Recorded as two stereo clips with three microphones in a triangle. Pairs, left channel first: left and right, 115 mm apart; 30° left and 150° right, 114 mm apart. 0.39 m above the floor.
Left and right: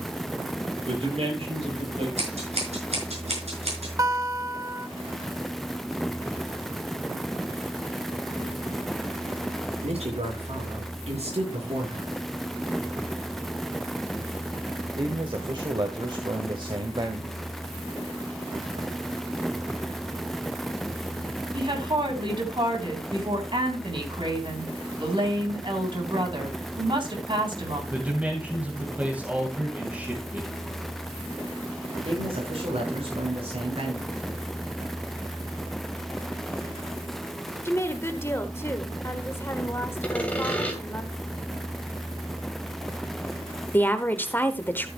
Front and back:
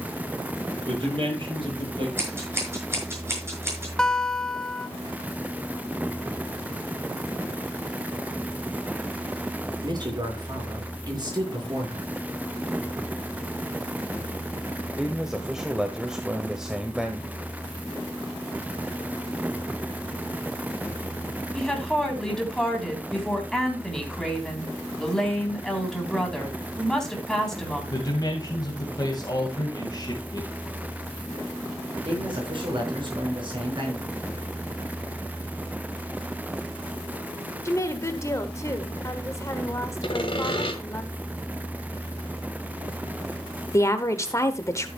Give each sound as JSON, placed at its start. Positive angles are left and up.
{"t": 0.8, "sound": "a man speaking", "azimuth_deg": -115, "distance_m": 9.5}
{"t": 2.2, "sound": "scissors", "azimuth_deg": -85, "distance_m": 5.5}
{"t": 4.0, "sound": "a guitar", "azimuth_deg": -50, "distance_m": 0.7}
{"t": 9.8, "sound": "a woman speaking", "azimuth_deg": -100, "distance_m": 5.0}
{"t": 15.0, "sound": "a man speaking", "azimuth_deg": -65, "distance_m": 1.3}
{"t": 21.5, "sound": "a woman speaking", "azimuth_deg": -55, "distance_m": 3.5}
{"t": 27.9, "sound": "a man speaking", "azimuth_deg": -15, "distance_m": 2.0}
{"t": 32.0, "sound": "a man speaking", "azimuth_deg": -110, "distance_m": 5.5}
{"t": 37.6, "sound": "a woman speaking", "azimuth_deg": 50, "distance_m": 1.5}
{"t": 40.0, "sound": "sawing", "azimuth_deg": 15, "distance_m": 2.0}
{"t": 43.7, "sound": "a woman speaking", "azimuth_deg": 40, "distance_m": 1.0}